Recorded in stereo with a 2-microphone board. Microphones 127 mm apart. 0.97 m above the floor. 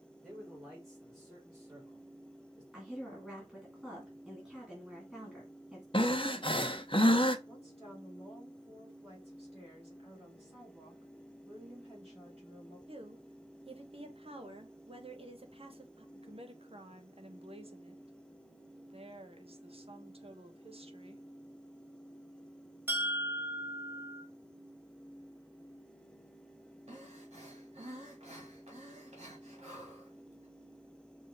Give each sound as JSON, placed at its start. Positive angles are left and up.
{"t": 0.2, "sound": "a man speaking", "side_deg": -15, "distance_m": 2.0}
{"t": 2.7, "sound": "a woman speaking", "side_deg": -5, "distance_m": 2.0}
{"t": 5.9, "sound": "breathing", "side_deg": 40, "distance_m": 0.6}
{"t": 7.5, "sound": "a woman speaking", "side_deg": -50, "distance_m": 4.0}
{"t": 12.9, "sound": "a woman speaking", "side_deg": -45, "distance_m": 0.8}
{"t": 16.1, "sound": "a woman speaking", "side_deg": -50, "distance_m": 0.7}
{"t": 22.9, "sound": "a bell", "side_deg": -15, "distance_m": 1.1}
{"t": 26.9, "sound": "breathing", "side_deg": -55, "distance_m": 1.8}